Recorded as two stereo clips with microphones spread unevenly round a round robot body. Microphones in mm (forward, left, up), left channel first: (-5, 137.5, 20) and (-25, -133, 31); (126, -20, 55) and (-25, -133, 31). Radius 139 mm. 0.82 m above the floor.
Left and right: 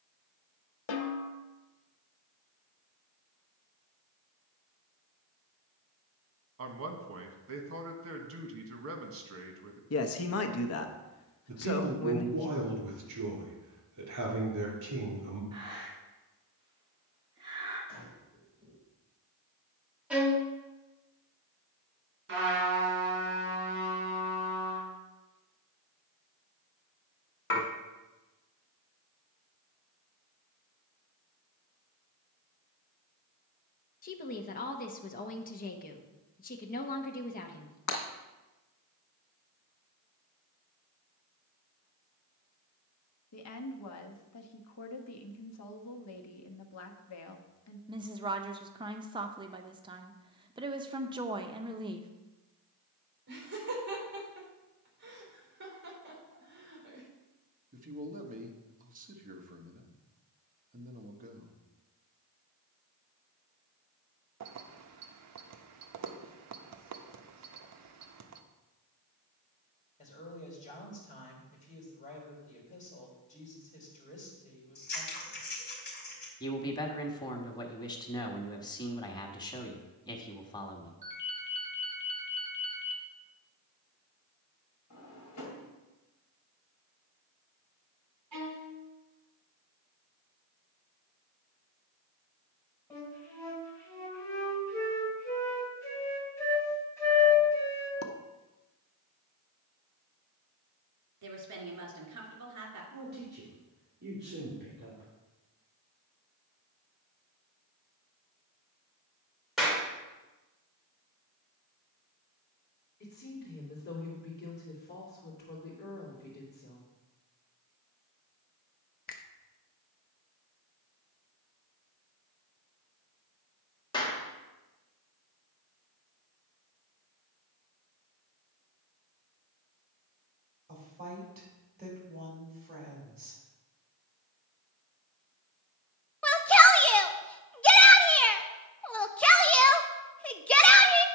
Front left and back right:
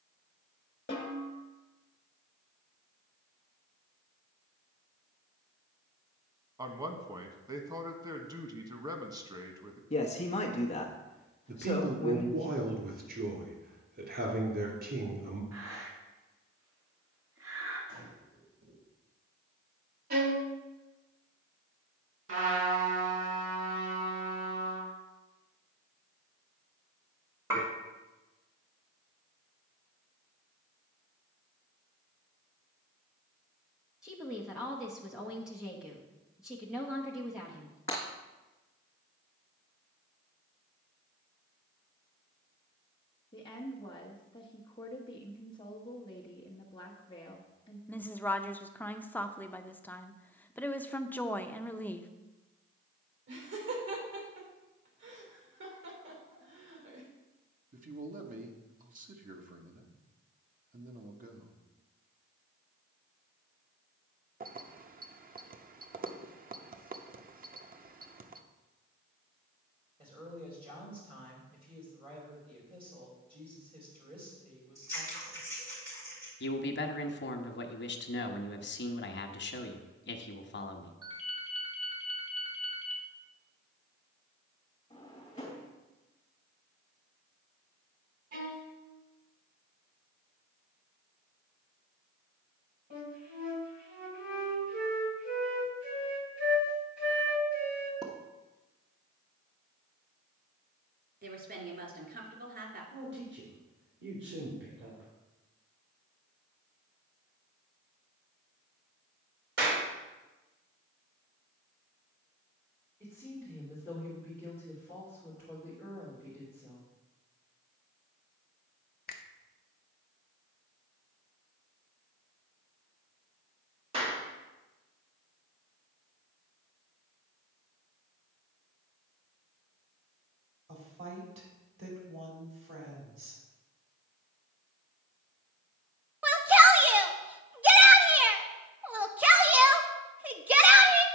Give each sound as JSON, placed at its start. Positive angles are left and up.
{"t": 0.9, "sound": "a snare drum", "azimuth_deg": 90, "distance_m": 1.2}
{"t": 6.6, "sound": "a man speaking", "azimuth_deg": -90, "distance_m": 1.3}
{"t": 9.9, "sound": "a man speaking", "azimuth_deg": 95, "distance_m": 0.8}
{"t": 11.5, "sound": "a man speaking", "azimuth_deg": -115, "distance_m": 3.0}
{"t": 15.5, "sound": "breathing", "azimuth_deg": -165, "distance_m": 1.8}
{"t": 17.9, "sound": "breathing", "azimuth_deg": -165, "distance_m": 4.0}
{"t": 20.1, "sound": "a violin", "azimuth_deg": 180, "distance_m": 1.7}
{"t": 22.3, "sound": "a trumpet", "azimuth_deg": -140, "distance_m": 3.5}
{"t": 27.5, "sound": "dishes clattering", "azimuth_deg": 135, "distance_m": 2.5}
{"t": 34.0, "sound": "a woman speaking", "azimuth_deg": 135, "distance_m": 1.0}
{"t": 37.9, "sound": "breaking glass", "azimuth_deg": 115, "distance_m": 2.5}
{"t": 43.3, "sound": "a woman speaking", "azimuth_deg": 110, "distance_m": 1.0}
{"t": 47.9, "sound": "a woman speaking", "azimuth_deg": -50, "distance_m": 0.6}
{"t": 53.3, "sound": "laughter", "azimuth_deg": -145, "distance_m": 3.5}
{"t": 57.7, "sound": "a man speaking", "azimuth_deg": -150, "distance_m": 1.2}
{"t": 64.4, "sound": "keys jangling", "azimuth_deg": -115, "distance_m": 0.8}
{"t": 70.0, "sound": "a woman speaking", "azimuth_deg": 150, "distance_m": 3.0}
{"t": 74.8, "sound": "scissors", "azimuth_deg": 140, "distance_m": 2.0}
{"t": 76.4, "sound": "a man speaking", "azimuth_deg": 10, "distance_m": 1.1}
{"t": 81.0, "sound": "a ringtone", "azimuth_deg": -155, "distance_m": 2.5}
{"t": 84.9, "sound": "a drawer", "azimuth_deg": 115, "distance_m": 2.0}
{"t": 88.3, "sound": "a violin", "azimuth_deg": -115, "distance_m": 2.0}
{"t": 92.9, "sound": "a flute", "azimuth_deg": 165, "distance_m": 3.5}
{"t": 98.0, "sound": "a pop", "azimuth_deg": 125, "distance_m": 0.8}
{"t": 101.2, "sound": "a woman speaking", "azimuth_deg": -115, "distance_m": 2.5}
{"t": 102.9, "sound": "a man speaking", "azimuth_deg": -150, "distance_m": 3.0}
{"t": 109.6, "sound": "a clap", "azimuth_deg": 175, "distance_m": 3.0}
{"t": 113.0, "sound": "a woman speaking", "azimuth_deg": 140, "distance_m": 2.5}
{"t": 119.1, "sound": "a finger snap", "azimuth_deg": 50, "distance_m": 0.7}
{"t": 123.9, "sound": "a clap", "azimuth_deg": 155, "distance_m": 1.6}
{"t": 130.7, "sound": "a woman speaking", "azimuth_deg": -150, "distance_m": 3.5}
{"t": 136.2, "sound": "a shout", "azimuth_deg": 160, "distance_m": 0.6}